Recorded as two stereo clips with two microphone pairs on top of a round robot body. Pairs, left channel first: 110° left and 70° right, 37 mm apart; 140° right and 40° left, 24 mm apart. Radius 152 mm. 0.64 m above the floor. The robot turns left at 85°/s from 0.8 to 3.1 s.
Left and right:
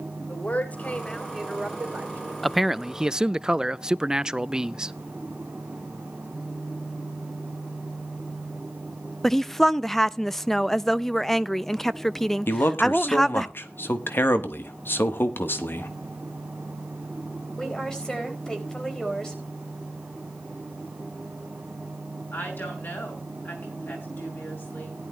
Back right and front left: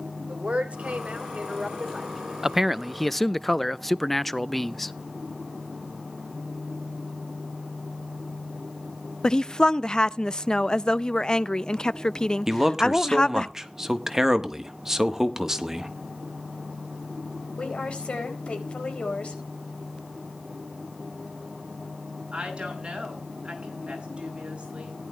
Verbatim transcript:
The words came out interrupted by... Apparently, he assumed the color of supernatural beings. But he flung the hat in the snow as though he were angry and kept repeating, He loved her I won't so have much, so terribly, so hopelessly. We are, sir, faithfully yours. I don't know, I confessed dubiously.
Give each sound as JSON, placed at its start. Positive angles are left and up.
{"t": 0.3, "sound": "a woman speaking", "azimuth_deg": 60, "distance_m": 3.5}
{"t": 2.4, "sound": "a man speaking", "azimuth_deg": 10, "distance_m": 0.6}
{"t": 9.2, "sound": "a woman speaking", "azimuth_deg": -160, "distance_m": 0.5}
{"t": 12.5, "sound": "a man speaking", "azimuth_deg": 110, "distance_m": 1.3}
{"t": 17.6, "sound": "a woman speaking", "azimuth_deg": 180, "distance_m": 4.0}
{"t": 22.3, "sound": "a woman speaking", "azimuth_deg": 85, "distance_m": 5.5}